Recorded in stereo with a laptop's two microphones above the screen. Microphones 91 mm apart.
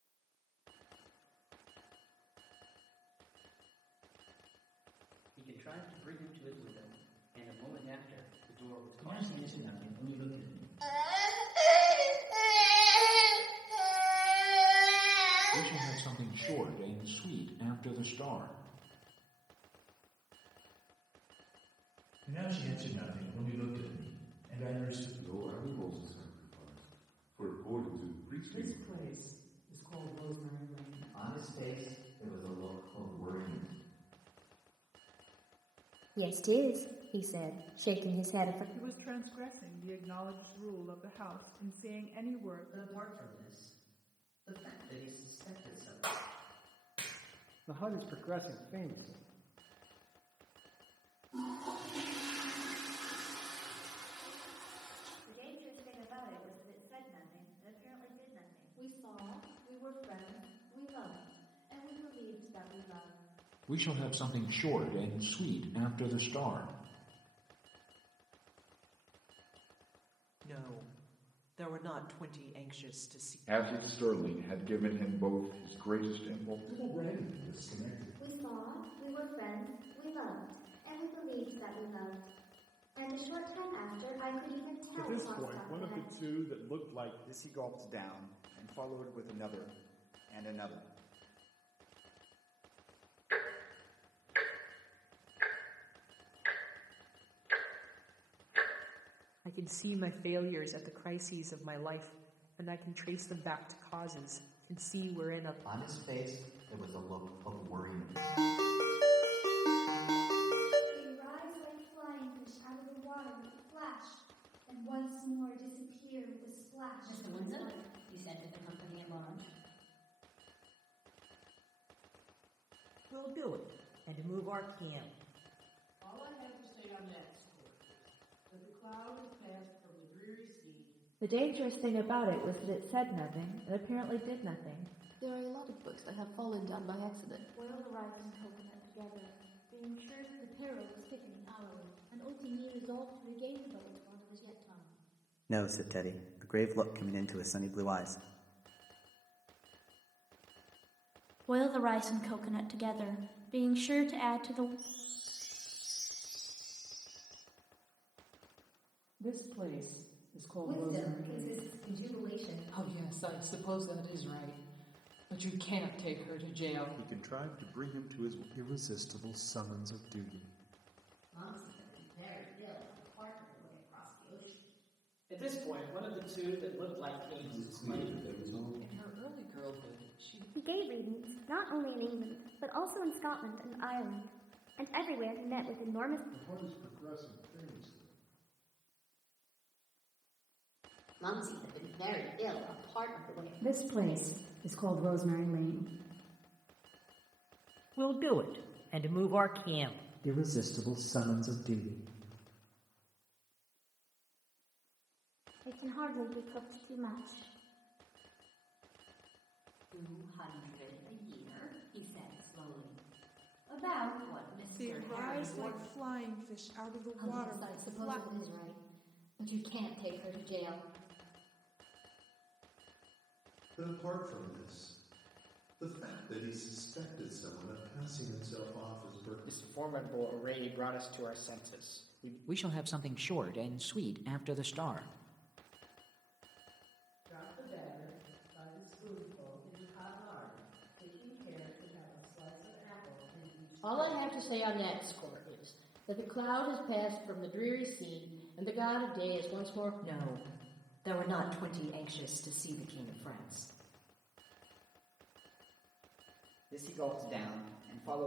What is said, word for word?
He contrived to bring him to his window, and a moment after, the door was cautiously opened, and he looked at me. Wish I had something short and sweet after the star. And now she answered nothing when he looked at me, and I understood. No animals are sacrificed, for according to the priest. This place is called Rosemary Lane. On his face, there was a look of worrying. Yes, it is, he said, shaking his head. He was transgressing the acknowledged rule of the house in saying any word. Apart from this, the fact that he suspected something. The hut is progressing famously. The dangerous thing about it was that it said nothing and apparently did nothing. We saw, we were friends, we loved, and we believed that we loved. We shall have something short and sweet after the star. No, there were not twenty anxious to see. Hattie Sterling had given him both his greatest impulse. Little Brandon was connected. We saw, we were friends, we loved, and we believed that we loved. And a short time after, I could even tell. At this point, one of the two that looked like this, he gulped down and followed with another and another. I can see my failures at the crises of my life, and I can trace them back to causes, and see wherein a... On his face, there was a look of worrying. We rise like flying fish out of the water with a flash, and once more disappear with a splash. Mister Windsor, he said to the company at large. We'll do it, and to move our camp. All I have to say on that score is that the cloud has passed from the dreary sea. The dangerous thing about it was that it said nothing, and apparently did nothing. There are a lot of books that have fallen down by accident. Boil the rice and coconut together, being sure that the peril was thickening hourly, and Otini resolved to regain the boat while there was yet time. No, said Teddy, a grave look coming into his sunny blue eyes. Boil the rice and coconut together, being sure to add to the... This place is called Wisdom consists in jubilation. Oh yes, I suppose that is right. But you can't take her to jail. He contrived to bring him to his irresistible summons of duty. Monks have been very ill on the part of the way across the ocean. At this point, one of the two that looked like kings was claiming there was no... In her early girlhood, she... He gave readings, not only in England, but also in Scotland and Ireland. And everywhere he met with enormous... The hut is progressing famously. Mumsy had been very ill a part of the way. This place is called Rosemary Lane. We'll do it, and to move our camp. Irresistible summons of duty. It can hardly be cooked too much. Two hundred a year, he said slowly. About what Mister They rise like flying fish out of the oh, water. Yes, I suppose Flat- it is right. But you can't take her to jail. But apart from this, the fact that he suspected someone of passing himself off as Burke. This formidable array brought us to our senses. We, we shall have something short and sweet after the star. Drop the batter by the spoonful into hot lard, taking care to have a slice of apple in each. All I have to say on that score is that the cloud has passed from the dreary sea, and the god of day is once more... No. There were not twenty anxious to see the King of France. This he gulped down and followed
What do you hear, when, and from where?
5.4 s a man speaking: 20° left (ahead or behind), 2.5 m
9.0 s a man speaking: 75° left (ahead or behind), 6 m
10.8 s a baby crying: 10° right (ahead or behind), 0.8 m
15.5 s a man speaking: 60° left (ahead or behind), 1.2 m
22.3 s a man speaking: 30° left (ahead or behind), 3 m
25.2 s a man speaking: 75° left (ahead or behind), 4.5 m
28.5 s a woman speaking: 80° left, 5 m
31.1 s a man speaking: 75° left (ahead or behind), 5.5 m
36.2 s a woman speaking: 45° right (ahead or behind), 0.9 m
38.7 s a woman speaking: 25° right (ahead or behind), 0.6 m
42.7 s a man speaking: 60° left (ahead or behind), 4.5 m
46.0 s a clap: 80° left, 2.5 m
47.7 s a man speaking: 15° right (ahead or behind), 0.9 m
51.3 s a toilet flushing: centre (ahead or behind), 2.5 m
55.3 s a woman speaking: 25° right (ahead or behind), 3 m
58.8 s a woman speaking: 75° left (ahead or behind), 2.5 m
63.7 s a man speaking: 55° left (ahead or behind), 1.0 m
70.4 s a woman speaking: centre (ahead or behind), 0.8 m
73.5 s a man speaking: 15° left (ahead or behind), 1.0 m
76.7 s a man speaking: 75° left (ahead or behind), 2.0 m
78.2 s a woman speaking: 70° left (ahead or behind), 4 m
85.0 s a man speaking: 30° left (ahead or behind), 0.7 m
87.3 s a man speaking: 35° left (ahead or behind), 0.9 m
93.3 s ticking: 15° left (ahead or behind), 0.8 m
99.5 s a woman speaking: 35° right (ahead or behind), 0.5 m
105.6 s a man speaking: 75° right (ahead or behind), 2 m
108.2 s a ringtone: 40° left (ahead or behind), 0.7 m
110.9 s a woman speaking: 65° left (ahead or behind), 3.5 m
117.0 s a woman speaking: 85° left, 5 m
123.1 s a man speaking: 35° right (ahead or behind), 0.8 m
126.0 s a woman speaking: 80° left, 6 m
131.2 s a woman speaking: 55° right (ahead or behind), 0.6 m
135.2 s a woman speaking: 55° right (ahead or behind), 0.8 m
137.6 s a woman speaking: 40° left (ahead or behind), 1.8 m
140.4 s a woman speaking: 70° right (ahead or behind), 1.7 m
145.5 s a man speaking: 35° left (ahead or behind), 0.6 m
151.5 s a woman speaking: centre (ahead or behind), 1.1 m
154.8 s a chime: 10° left (ahead or behind), 0.7 m
159.2 s a woman speaking: 60° right (ahead or behind), 1.2 m
160.6 s a woman speaking: 75° left (ahead or behind), 4 m
162.7 s a woman speaking: 70° left (ahead or behind), 1.1 m
167.0 s a man speaking: 50° right (ahead or behind), 0.8 m
168.6 s a man speaking: 50° right (ahead or behind), 0.7 m
171.3 s a woman speaking: 80° left, 6 m
175.3 s a man speaking: centre (ahead or behind), 2.5 m
177.4 s a man speaking: 85° left, 5.5 m
178.8 s a woman speaking: 80° right, 1.4 m
180.6 s a woman speaking: 20° right (ahead or behind), 0.8 m
186.3 s a man speaking: 15° left (ahead or behind), 1.5 m
191.2 s a woman speaking: 65° left (ahead or behind), 3 m
193.6 s a woman speaking: 35° right (ahead or behind), 0.9 m
198.0 s a man speaking: 20° left (ahead or behind), 0.5 m
200.2 s a man speaking: 40° left (ahead or behind), 0.5 m
205.7 s a woman speaking: 40° right (ahead or behind), 1.0 m
209.9 s a woman speaking: 75° left (ahead or behind), 3 m
214.8 s a woman speaking: 5° right (ahead or behind), 1.1 m
217.2 s a woman speaking: 65° right (ahead or behind), 1.6 m
223.8 s a man speaking: 50° left (ahead or behind), 2.5 m
229.4 s a man speaking: 60° left (ahead or behind), 0.9 m
232.5 s a man speaking: centre (ahead or behind), 0.6 m
237.3 s a woman speaking: 75° left (ahead or behind), 5 m
243.8 s a woman speaking: 60° left (ahead or behind), 1.0 m
250.0 s a woman speaking: 55° left (ahead or behind), 1.3 m
256.7 s a man speaking: 10° right (ahead or behind), 1.2 m